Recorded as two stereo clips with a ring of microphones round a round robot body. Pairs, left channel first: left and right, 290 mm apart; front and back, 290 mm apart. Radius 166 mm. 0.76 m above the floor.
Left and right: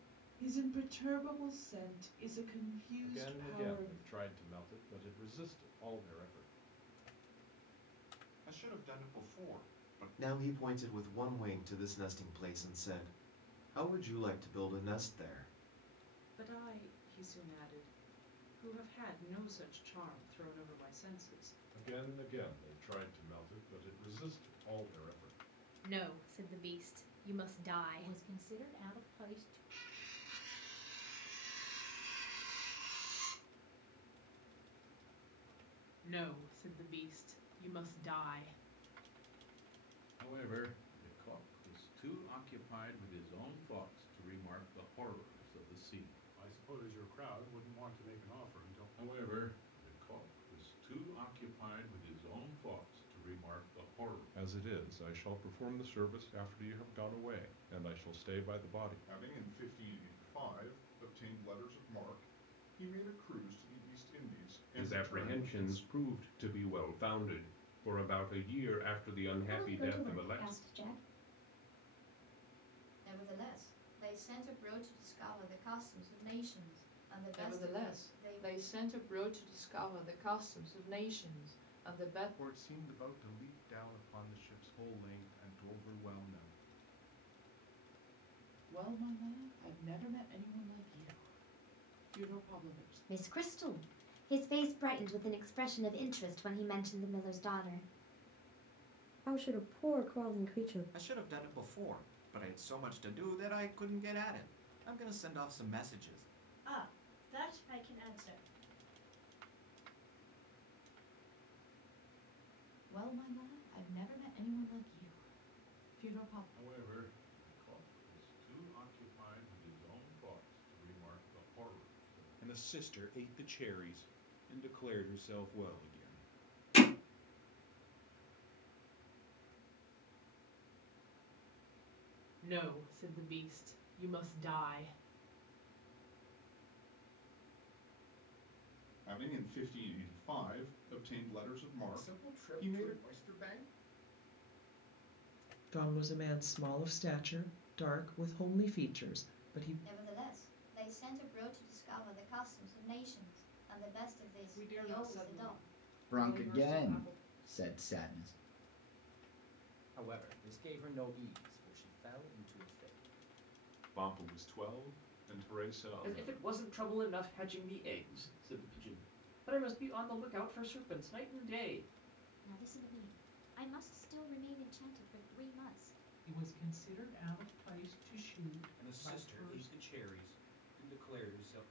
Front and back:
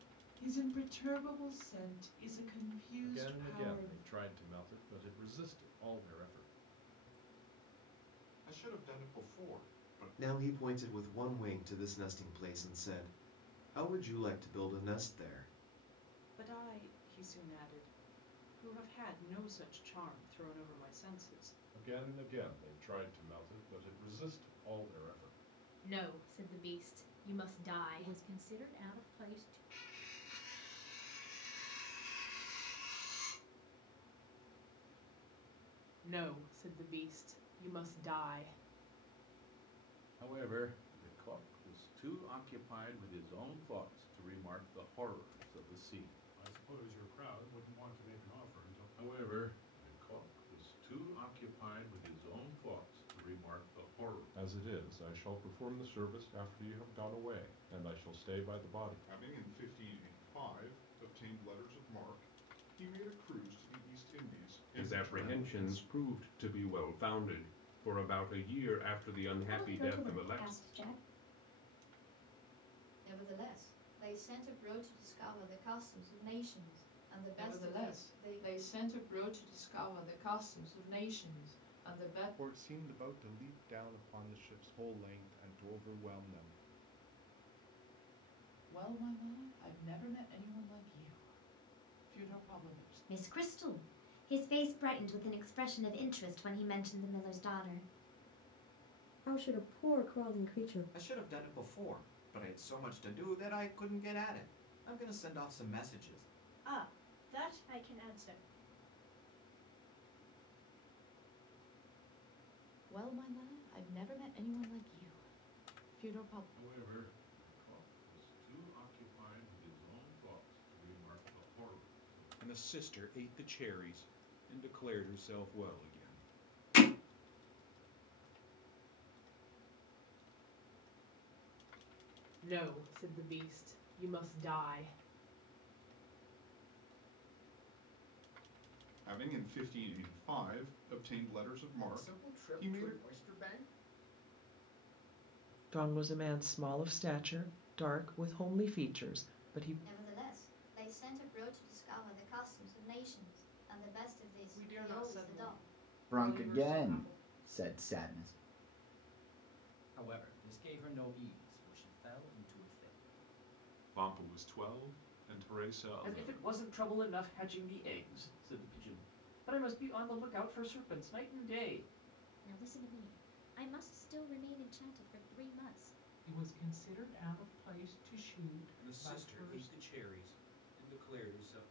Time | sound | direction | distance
0.4 | a woman speaking | 30° right | 1.9 m
3.0 | a man speaking | 175° left | 0.6 m
8.5 | a man speaking | 25° right | 1.5 m
10.2 | a man speaking | 50° left | 1.0 m
16.4 | a woman speaking | 50° left | 1.2 m
21.7 | a man speaking | 130° left | 1.3 m
25.8 | a woman speaking | 40° right | 0.8 m
28.0 | a woman speaking | 160° right | 0.8 m
29.7 | cutlery clinking | 35° right | 1.0 m
36.0 | a woman speaking | 105° left | 0.9 m
40.2 | a man speaking | 110° left | 0.9 m
46.4 | a man speaking | 5° right | 1.4 m
49.0 | a man speaking | 25° right | 1.7 m
54.4 | a man speaking | 115° right | 0.6 m
59.1 | a man speaking | 45° left | 1.2 m
64.8 | a man speaking | 40° left | 0.7 m
69.5 | a woman speaking | 35° left | 1.9 m
73.0 | a woman speaking | 140° right | 1.6 m
77.4 | a woman speaking | 5° right | 1.7 m
82.4 | a man speaking | 120° left | 0.6 m
88.7 | a woman speaking | 35° right | 1.7 m
93.1 | a woman speaking | 15° left | 1.3 m
99.3 | a woman speaking | straight ahead | 0.6 m
100.9 | a man speaking | 50° right | 0.8 m
106.7 | a woman speaking | 150° right | 1.8 m
112.9 | a woman speaking | 85° left | 1.0 m
116.5 | a man speaking | 155° right | 1.6 m
122.4 | a man speaking | 45° left | 0.7 m
126.7 | hammering | 20° left | 1.0 m
132.4 | a woman speaking | 110° right | 1.2 m
139.1 | a man speaking | 160° left | 1.0 m
142.0 | a man speaking | 45° left | 1.3 m
145.7 | a woman speaking | 95° left | 0.6 m
149.8 | a woman speaking | 25° left | 1.8 m
154.5 | a woman speaking | 140° left | 1.4 m
156.1 | a man speaking | 100° left | 0.5 m
160.0 | a man speaking | 15° right | 1.0 m
163.9 | a man speaking | straight behind | 0.8 m
166.0 | a man speaking | straight ahead | 1.5 m
172.4 | a woman speaking | 55° left | 0.9 m
176.2 | a woman speaking | 35° left | 1.9 m
178.8 | a man speaking | 25° left | 1.9 m